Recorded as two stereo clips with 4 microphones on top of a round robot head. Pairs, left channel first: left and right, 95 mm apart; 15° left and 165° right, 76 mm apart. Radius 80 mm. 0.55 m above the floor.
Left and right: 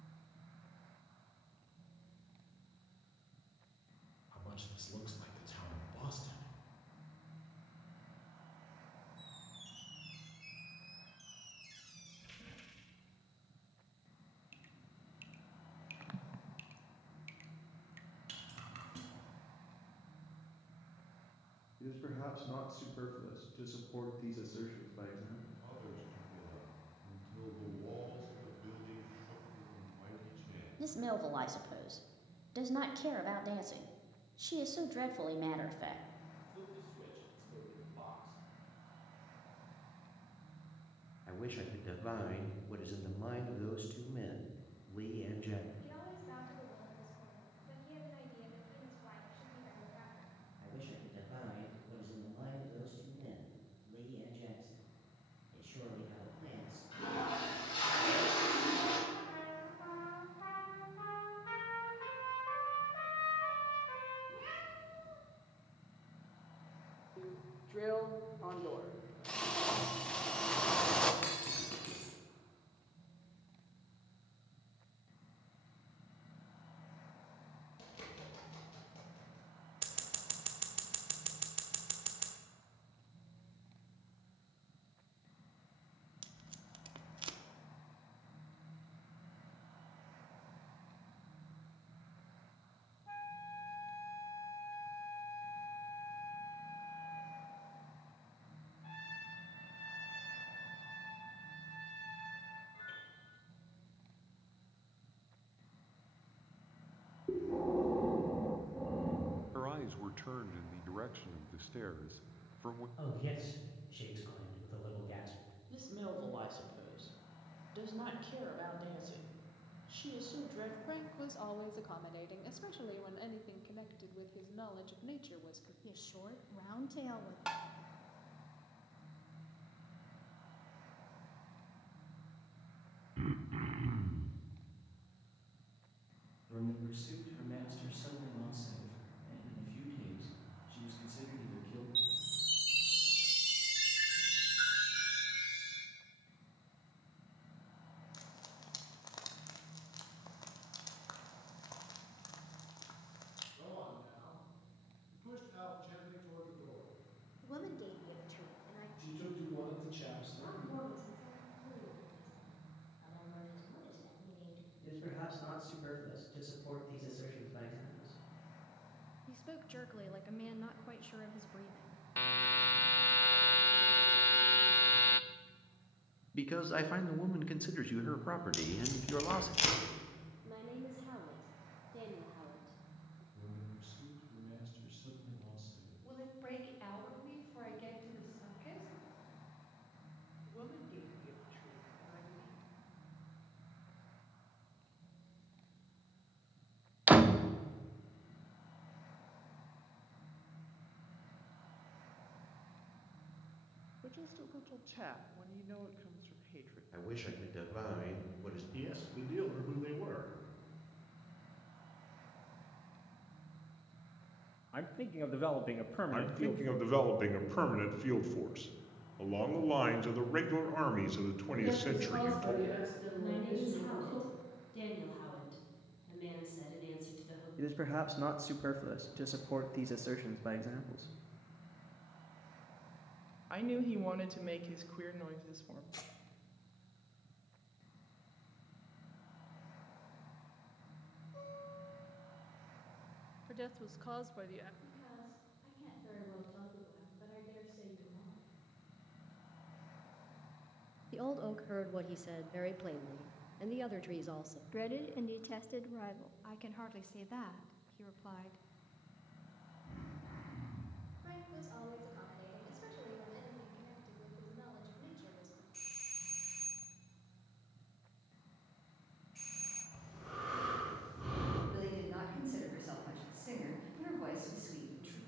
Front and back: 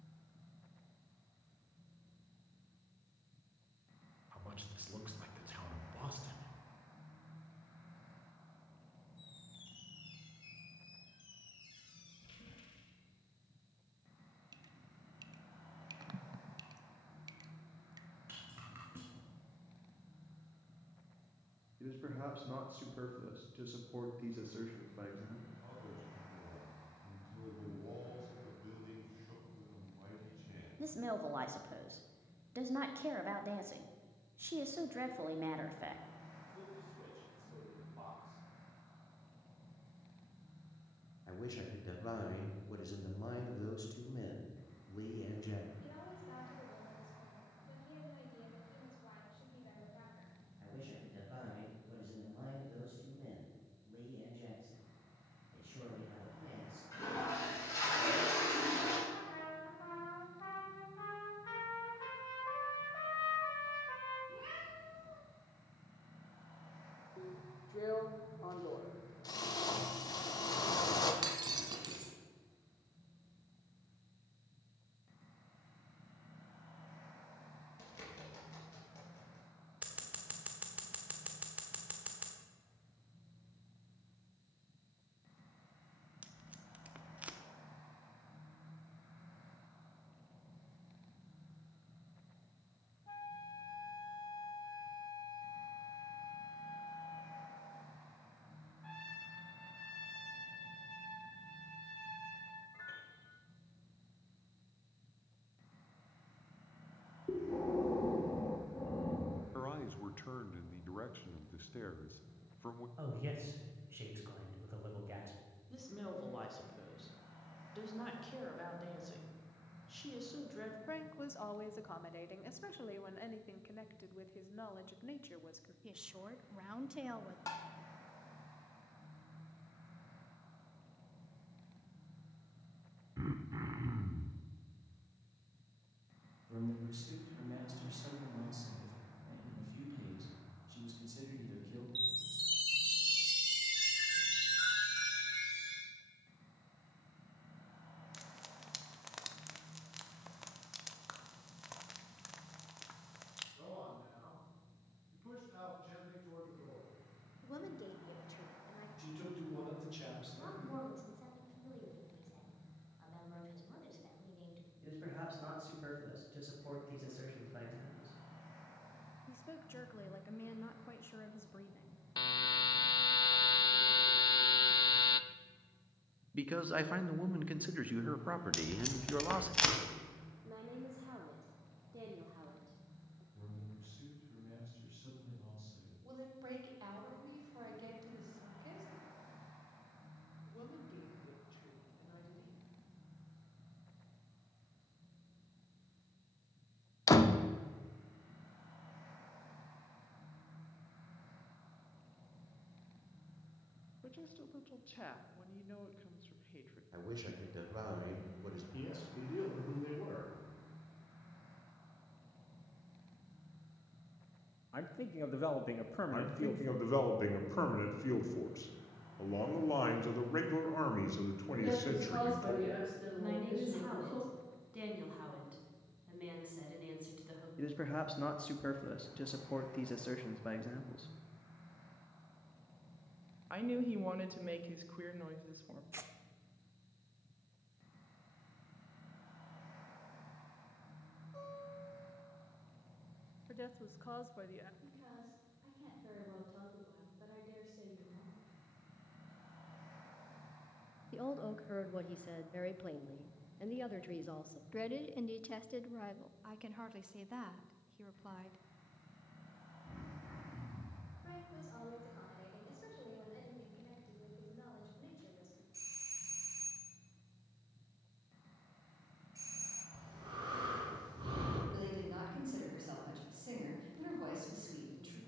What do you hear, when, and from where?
4.3 s a man speaking: 125° left, 2 m
9.2 s a squeak: straight ahead, 1.2 m
14.5 s dripping: 155° right, 0.6 m
18.3 s a rattle: 100° right, 1.9 m
21.8 s a man speaking: 135° left, 1.5 m
25.6 s a man speaking: 115° right, 4.5 m
30.8 s a woman speaking: 120° right, 1.2 m
36.4 s a man speaking: 110° right, 5.5 m
41.3 s a man speaking: 20° left, 1.7 m
45.8 s a woman speaking: 35° left, 2.5 m
50.6 s a man speaking: 105° right, 3.5 m
56.9 s a toilet flushing: 60° left, 7 m
59.1 s a trumpet: 50° left, 4 m
64.3 s a cat meowing: 135° right, 3.5 m
67.2 s a drill: 10° left, 1.5 m
71.2 s breaking glass: 165° left, 1.5 m
77.8 s a bird: 65° left, 5 m
79.8 s scissors: 95° right, 1.2 m
86.2 s tape being pulled: 100° right, 0.7 m
93.1 s a flute: 30° left, 1.2 m
98.8 s a trumpet: 90° left, 4 m
102.7 s a piano: 60° left, 1.4 m
107.3 s breathing: 10° left, 1.3 m
109.5 s a man speaking: 30° right, 0.7 m
113.0 s a man speaking: 135° left, 3.5 m
115.7 s a woman speaking: 75° right, 2 m
120.9 s a woman speaking: 65° left, 1.0 m
125.8 s a woman speaking: 115° left, 0.9 m
127.5 s tapping: 10° right, 1.5 m
133.2 s throat clearing: 115° right, 0.6 m
136.5 s a man speaking: 160° left, 3.5 m
141.9 s a chime: 135° right, 3.5 m
148.1 s frying: 110° left, 1.1 m
153.6 s a man speaking: 90° right, 5 m
157.4 s a woman speaking: 45° left, 1.6 m
159.0 s a man speaking: 110° left, 7 m
160.3 s a woman speaking: 100° left, 5 m
164.8 s a man speaking: 125° left, 3.5 m
169.3 s a woman speaking: 25° left, 0.8 m
172.2 s a buzzer: 25° left, 0.5 m
176.3 s a man speaking: 145° left, 0.8 m
178.5 s tape being pulled: 90° left, 1.7 m
180.4 s a woman speaking: 130° right, 1.2 m
183.3 s a man speaking: 105° right, 4.5 m
186.0 s a woman speaking: 165° left, 3 m
190.5 s a woman speaking: 20° left, 2.5 m
197.1 s a door slam: 20° right, 0.8 m
204.0 s a woman speaking: 45° right, 1.0 m
206.9 s a man speaking: 175° left, 2.5 m
208.7 s a man speaking: 30° right, 1.8 m
214.7 s a man speaking: 25° left, 0.7 m
216.1 s a man speaking: 5° left, 1.6 m
221.5 s a woman speaking: 85° right, 4.5 m
223.2 s a woman speaking: 120° left, 4.5 m
227.6 s a man speaking: 50° right, 0.8 m
233.5 s a woman speaking: 150° right, 1.1 m
235.9 s tearing paper: 140° left, 0.8 m
241.3 s a guitar: 75° left, 6.5 m
243.5 s a woman speaking: 10° left, 0.6 m
244.8 s a woman speaking: 155° left, 2.5 m
251.1 s a woman speaking: 15° right, 0.6 m
254.7 s a woman speaking: 55° left, 0.6 m
256.4 s a woman speaking: 140° left, 0.7 m
259.9 s throat clearing: 110° left, 6.5 m
261.2 s a woman speaking: 50° right, 3.5 m
265.7 s a doorbell: 175° left, 1.4 m
269.9 s breathing: straight behind, 3.5 m
271.7 s a woman speaking: 165° right, 4 m